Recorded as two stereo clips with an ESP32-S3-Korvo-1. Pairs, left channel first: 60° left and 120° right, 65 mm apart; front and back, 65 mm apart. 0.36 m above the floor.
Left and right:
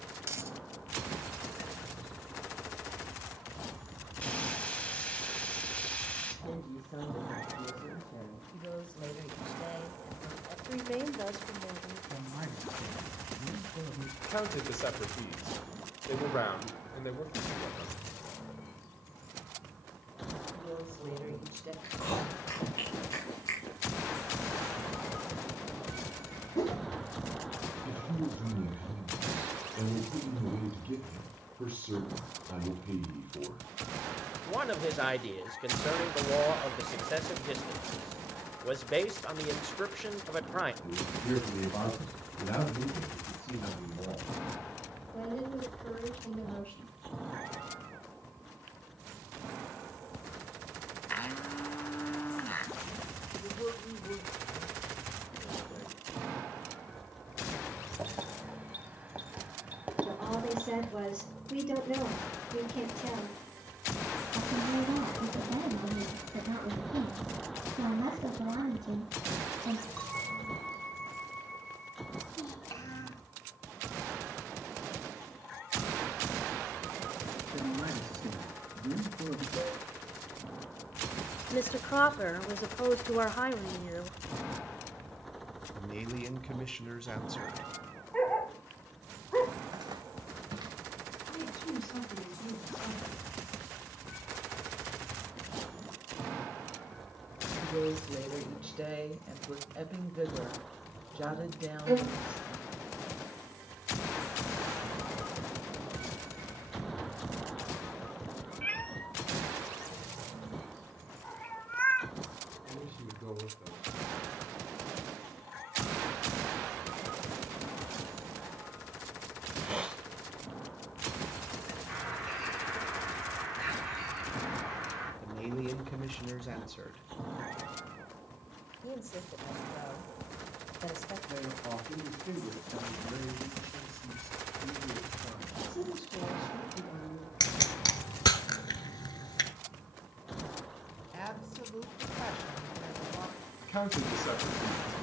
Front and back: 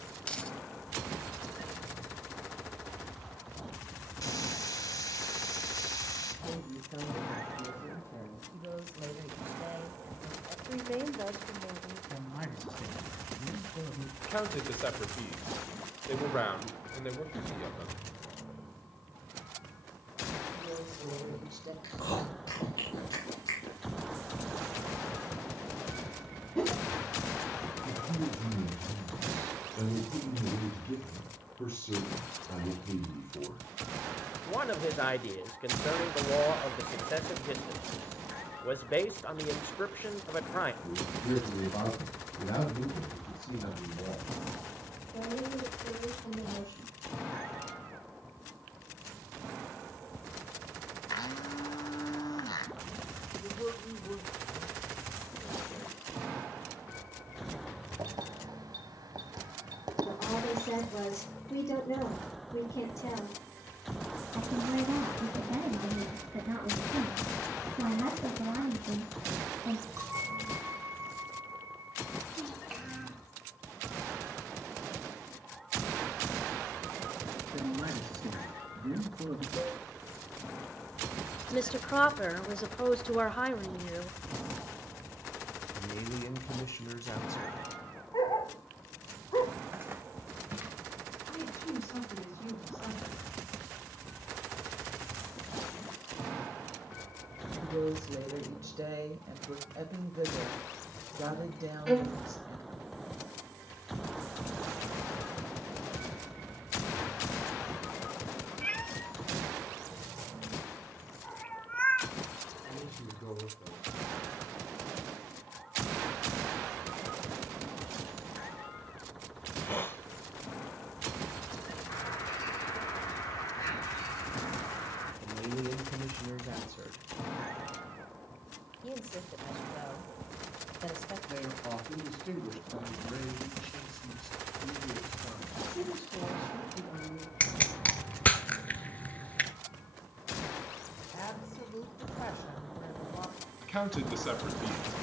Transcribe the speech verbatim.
Maybe some confusions and he goes later today. After remain does for more than he counted the separate beads. They were round, and they worked together. He goes later each day. And will put you in his gift. For certain, I will pay you for it. One of his ideas concerning the law of the successive distances was based on the inscription of a triangle. Carefully about them. Without moving, you could see nothing more. Then it occurs in the motion. It would work, we work. But all they said was, we don't know. We can't tell. I can hear that. We could get him on here, but not with the king. So I must go to Lamington and... Mister Cropper was opposed to our hiring you. The Malian commissioners answered. I assume something is being discovered. He rose later each day and with ebbing vigor jotted down notes and permission to go with those two. The Malian commissioners answered. He insisted I should go. That a spec- They are often distinguished by a grave and chastened, studious style. Sinister or strictly unreal. Absolute depression where the rock counted the separate beads.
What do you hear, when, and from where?
0.2 s a dropped coin: 70° right, 0.7 m
4.2 s frying: 5° right, 2 m
6.4 s a man speaking: 45° left, 3 m
8.5 s a woman speaking: 130° left, 1.9 m
10.7 s a woman speaking: 155° left, 1.2 m
12.1 s a man speaking: 80° right, 2 m
14.2 s a man speaking: 55° left, 1.8 m
20.5 s a woman speaking: 175° right, 4 m
21.8 s chewing: 20° left, 7 m
26.6 s a whoosh: 75° left, 3 m
27.9 s a man speaking: 55° right, 8.5 m
34.5 s a man speaking: 30° right, 0.9 m
40.8 s a man speaking: 10° left, 8.5 m
45.1 s a woman speaking: 5° right, 9.5 m
51.1 s a blender: straight ahead, 1.2 m
53.3 s a man speaking: 55° left, 1.8 m
58.0 s keys jangling: 175° left, 1.9 m
60.0 s a woman speaking: 45° right, 7 m
64.3 s a woman speaking: 120° right, 5 m
70.0 s a bell: 135° left, 2.5 m
72.3 s a child speaking: 90° left, 5.5 m
77.5 s a man speaking: 145° right, 4 m
79.5 s a cowbell: 40° right, 9.5 m
81.5 s a woman speaking: 60° left, 0.9 m
85.8 s a man speaking: 20° right, 1.3 m
88.1 s a dog barking: 10° right, 2 m
89.6 s footsteps: 125° right, 1.0 m; by 91.2 s 120° right, 3.5 m
91.3 s a woman speaking: 45° left, 4.5 m
97.6 s a woman speaking: 175° left, 2 m
101.9 s a violin: 95° right, 2.5 m
108.6 s a cat meowing: 35° left, 0.5 m
112.7 s a man speaking: 55° right, 6.5 m
119.4 s a hiss: 50° right, 0.6 m
121.9 s a bird: 35° right, 9 m
125.2 s a man speaking: 145° left, 1.7 m
128.8 s a woman speaking: 70° left, 1.7 m
131.3 s a man speaking: 85° right, 4 m
135.6 s a man speaking: 70° left, 4.5 m
137.4 s a pop: 70° left, 1.0 m
141.1 s a woman speaking: 35° right, 1.8 m
143.6 s a man speaking: 90° left, 3 m